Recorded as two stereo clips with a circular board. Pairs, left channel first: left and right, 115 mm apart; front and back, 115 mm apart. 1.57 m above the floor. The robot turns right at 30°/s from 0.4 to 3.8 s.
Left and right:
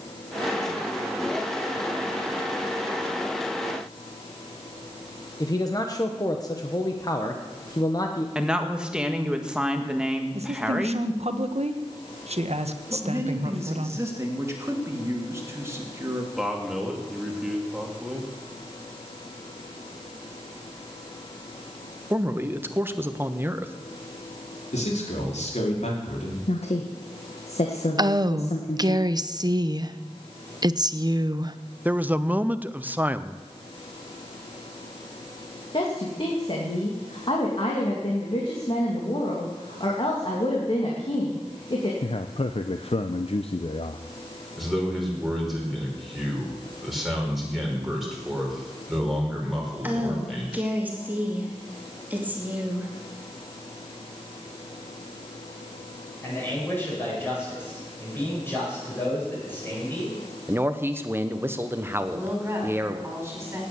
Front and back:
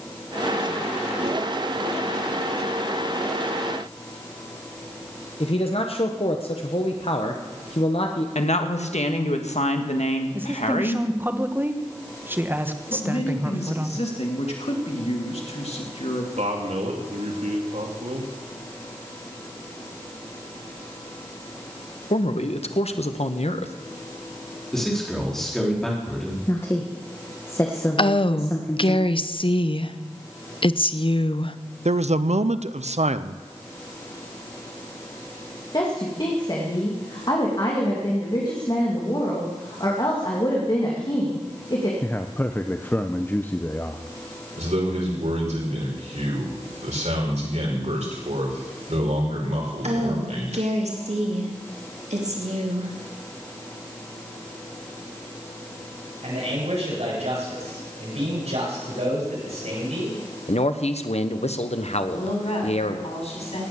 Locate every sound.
5.4 s a man speaking: 35° left, 1.2 m
8.3 s a woman speaking: 10° right, 1.7 m
10.3 s a woman speaking: 110° right, 1.2 m
12.9 s a man speaking: 25° right, 3 m
16.4 s a man speaking: 175° right, 3 m
22.1 s a man speaking: 20° right, 1.1 m
24.7 s a man speaking: 85° left, 4 m
26.5 s a woman speaking: 70° left, 1.5 m
28.0 s a woman speaking: 40° right, 0.8 m
31.9 s a man speaking: 165° right, 0.6 m
35.7 s a woman speaking: 50° left, 2.5 m
42.0 s a man speaking: 70° left, 0.7 m
44.6 s a man speaking: straight behind, 5 m
49.8 s a woman speaking: 165° right, 2.5 m
56.2 s a man speaking: 160° left, 8.5 m
60.5 s a man speaking: 20° right, 1.2 m
62.0 s a woman speaking: 20° right, 6.5 m